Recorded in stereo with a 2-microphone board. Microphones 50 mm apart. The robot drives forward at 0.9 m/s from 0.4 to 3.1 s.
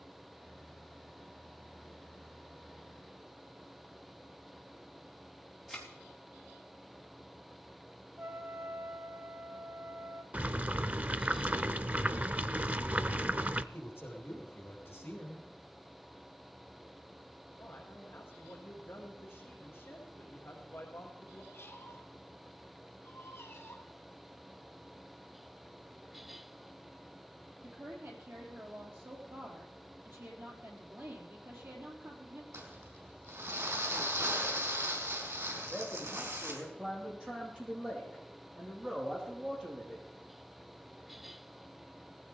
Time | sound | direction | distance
5.7 | a thud | 5° right (ahead or behind) | 4 m
8.2 | a trumpet | 60° right (ahead or behind) | 1.2 m
10.3 | boiling | 30° right (ahead or behind) | 0.5 m
13.7 | a man speaking | 40° left (ahead or behind) | 3.5 m
17.6 | a man speaking | 45° left (ahead or behind) | 5 m
21.5 | a squeak | 50° left (ahead or behind) | 3.5 m
27.6 | a woman speaking | 55° right (ahead or behind) | 3.5 m
32.5 | crumpling | 70° right (ahead or behind) | 4 m
35.6 | a man speaking | 25° right (ahead or behind) | 6 m